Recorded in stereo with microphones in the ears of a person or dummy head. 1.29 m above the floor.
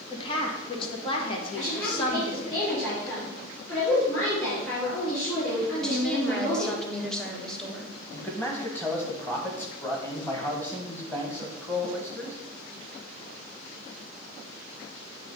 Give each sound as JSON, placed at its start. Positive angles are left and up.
{"t": 0.1, "sound": "a woman speaking", "side_deg": 30, "distance_m": 1.6}
{"t": 1.6, "sound": "a woman speaking", "side_deg": 20, "distance_m": 4.0}
{"t": 5.7, "sound": "a woman speaking", "side_deg": 0, "distance_m": 1.4}
{"t": 8.1, "sound": "a man speaking", "side_deg": 10, "distance_m": 1.4}